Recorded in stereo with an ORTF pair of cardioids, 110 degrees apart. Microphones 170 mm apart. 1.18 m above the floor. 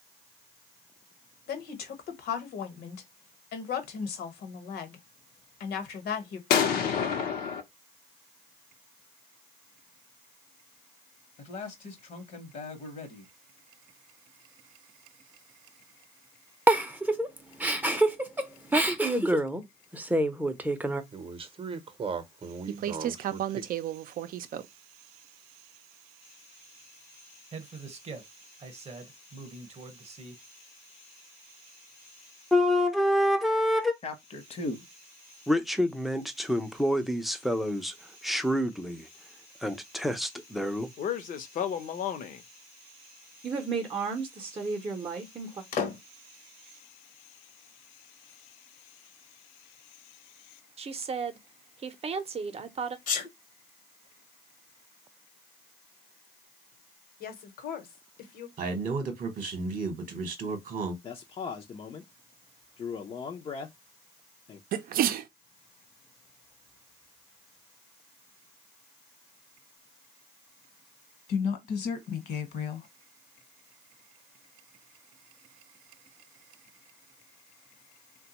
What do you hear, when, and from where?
1.5 s a woman speaking: 70° left, 1.2 m
6.5 s an explosion: 65° left, 0.8 m
11.4 s a man speaking: 50° left, 1.0 m
16.7 s a giggle: 10° right, 0.6 m
18.7 s a woman speaking: 10° right, 0.7 m
21.1 s a man speaking: 35° right, 0.8 m
22.7 s a woman speaking: 55° right, 0.5 m
27.5 s a man speaking: 40° right, 1.0 m
32.5 s a flute: straight ahead, 0.6 m
34.0 s a man speaking: 40° left, 0.9 m
35.5 s a man speaking: straight ahead, 0.5 m
41.0 s a man speaking: 55° left, 0.8 m
43.4 s a woman speaking: 25° right, 0.7 m
45.7 s a door slam: 60° left, 1.0 m
50.8 s a woman speaking: 35° right, 0.7 m
53.1 s a sneeze: 55° left, 1.0 m
57.2 s a woman speaking: 65° left, 1.1 m
58.6 s a man speaking: 45° right, 0.9 m
61.0 s a man speaking: 35° left, 0.6 m
64.7 s a sneeze: 60° right, 0.5 m
71.3 s a woman speaking: 65° left, 1.3 m